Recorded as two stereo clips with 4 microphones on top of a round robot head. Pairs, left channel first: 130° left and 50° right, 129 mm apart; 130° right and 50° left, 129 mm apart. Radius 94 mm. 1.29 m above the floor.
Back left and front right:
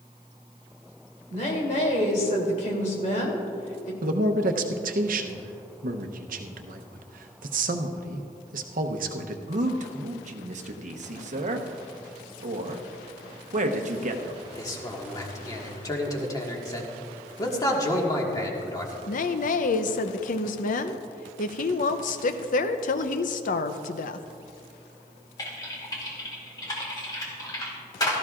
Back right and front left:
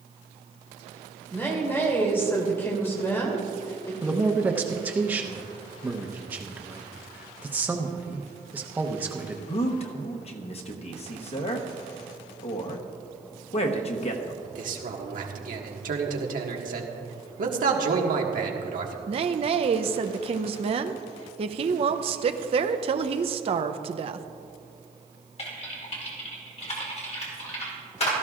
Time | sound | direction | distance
1.3 | a woman speaking | 160° left | 3 m
4.0 | a man speaking | 25° right | 0.8 m
9.5 | a man speaking | 85° right | 1.0 m
14.4 | a man speaking | 65° left | 1.7 m
19.1 | a woman speaking | 100° left | 0.6 m
25.4 | typing on a keyboard | 170° right | 2.5 m